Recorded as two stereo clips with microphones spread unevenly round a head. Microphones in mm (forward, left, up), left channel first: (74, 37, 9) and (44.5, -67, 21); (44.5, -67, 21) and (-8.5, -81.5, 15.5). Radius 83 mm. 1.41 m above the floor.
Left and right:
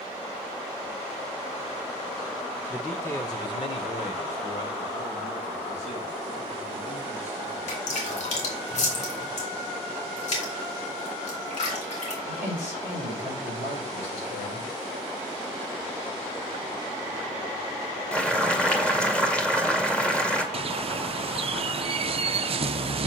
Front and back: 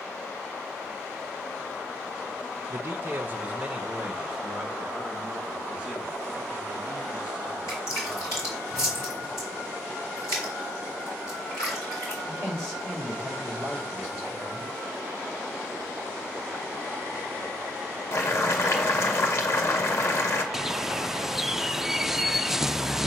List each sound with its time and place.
2.7 s a man speaking: 170° left, 0.6 m; by 8.6 s 95° left, 4 m
7.7 s dripping: 75° left, 2.5 m
12.3 s a man speaking: 75° left, 5 m
18.1 s boiling: 5° right, 2.0 m
20.5 s a bird: 80° right, 0.5 m